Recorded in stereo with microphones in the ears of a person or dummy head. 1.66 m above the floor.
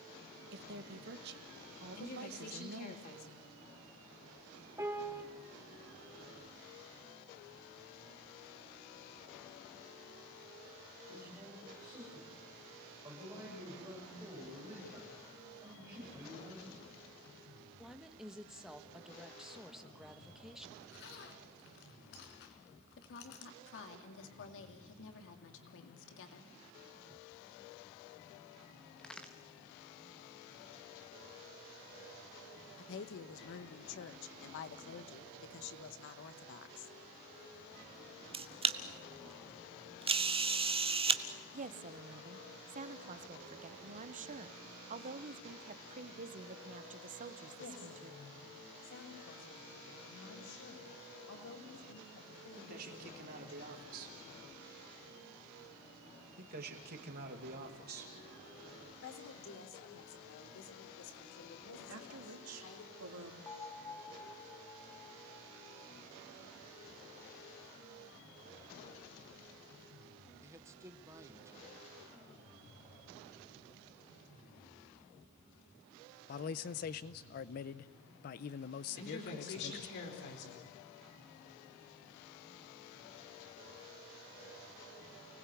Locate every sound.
0.5 s a woman speaking: 60° right (ahead or behind), 1.8 m
1.9 s a woman speaking: 50° left (ahead or behind), 3.5 m
4.8 s a piano: 15° right (ahead or behind), 2.0 m
11.1 s a man speaking: 15° right (ahead or behind), 9 m
17.8 s a woman speaking: centre (ahead or behind), 1.6 m
20.8 s a zipper: 65° left (ahead or behind), 3.5 m
23.0 s a woman speaking: 75° left (ahead or behind), 2.5 m
29.0 s a crack: 5° left (ahead or behind), 1.0 m
32.8 s a woman speaking: 70° left (ahead or behind), 1.7 m
38.3 s a camera shutter: 30° right (ahead or behind), 0.8 m
41.5 s a woman speaking: 40° right (ahead or behind), 1.2 m
47.6 s a woman speaking: 80° left, 6.5 m
52.6 s a man speaking: 50° right (ahead or behind), 4 m
56.4 s a man speaking: 50° right (ahead or behind), 2.5 m
59.0 s a woman speaking: 80° left, 4 m
61.9 s a woman speaking: 75° right (ahead or behind), 3.5 m
63.5 s a bell: 10° left (ahead or behind), 0.9 m
70.4 s a man speaking: 15° right (ahead or behind), 1.5 m
76.3 s a man speaking: 45° left (ahead or behind), 0.8 m
79.0 s a woman speaking: 65° left (ahead or behind), 5 m